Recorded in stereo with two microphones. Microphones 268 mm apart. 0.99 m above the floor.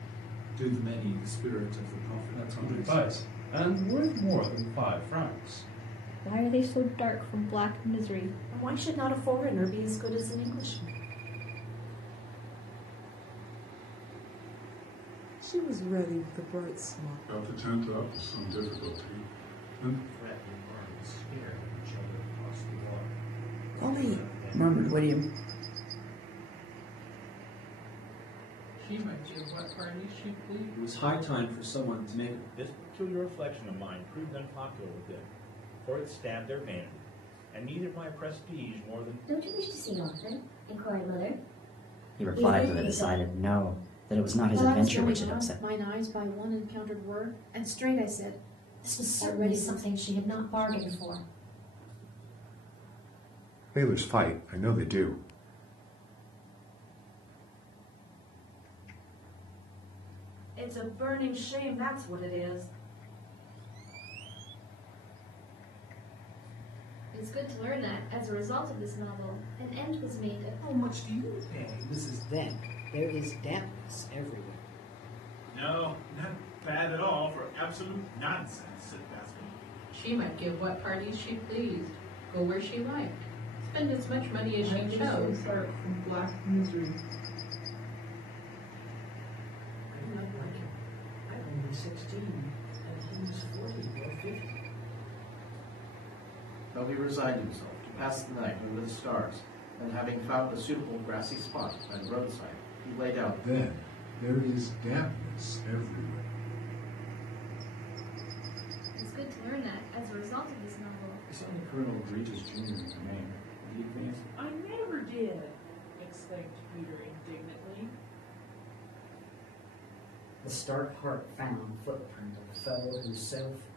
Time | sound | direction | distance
0.6 | a man speaking | 70° right (ahead or behind) | 2 m
2.3 | a woman speaking | 35° right (ahead or behind) | 1.2 m
6.2 | a woman speaking | 25° left (ahead or behind) | 0.6 m
8.5 | a woman speaking | 5° right (ahead or behind) | 0.9 m
15.4 | a woman speaking | 10° right (ahead or behind) | 0.5 m
17.3 | a man speaking | 65° right (ahead or behind) | 2.5 m
20.0 | a man speaking | 75° right (ahead or behind) | 1.7 m
23.8 | a woman speaking | 35° right (ahead or behind) | 0.6 m
28.8 | a woman speaking | 45° right (ahead or behind) | 2.0 m
30.8 | a man speaking | 50° left (ahead or behind) | 0.7 m
32.5 | a man speaking | 5° right (ahead or behind) | 0.9 m
39.3 | a woman speaking | 70° right (ahead or behind) | 3 m
42.2 | a man speaking | centre (ahead or behind) | 0.8 m
44.5 | a woman speaking | 35° right (ahead or behind) | 0.9 m
48.8 | a woman speaking | 25° left (ahead or behind) | 1.9 m
53.8 | a man speaking | 10° right (ahead or behind) | 0.6 m
60.6 | a woman speaking | 50° right (ahead or behind) | 3 m
67.1 | a woman speaking | 50° right (ahead or behind) | 2.5 m
70.6 | a man speaking | 60° left (ahead or behind) | 2 m
72.3 | a man speaking | 30° left (ahead or behind) | 0.6 m
75.5 | a man speaking | 55° left (ahead or behind) | 1.3 m
79.9 | a woman speaking | 80° right | 3 m
84.6 | a woman speaking | 70° right (ahead or behind) | 3 m
89.9 | a man speaking | 55° right (ahead or behind) | 3 m
96.7 | a man speaking | 75° right (ahead or behind) | 2.5 m
103.4 | a man speaking | 70° right (ahead or behind) | 1.4 m
109.0 | a woman speaking | 65° right (ahead or behind) | 1.2 m
111.3 | a man speaking | 65° right (ahead or behind) | 2.0 m
114.4 | a woman speaking | 25° right (ahead or behind) | 0.8 m
120.4 | a man speaking | 35° left (ahead or behind) | 2 m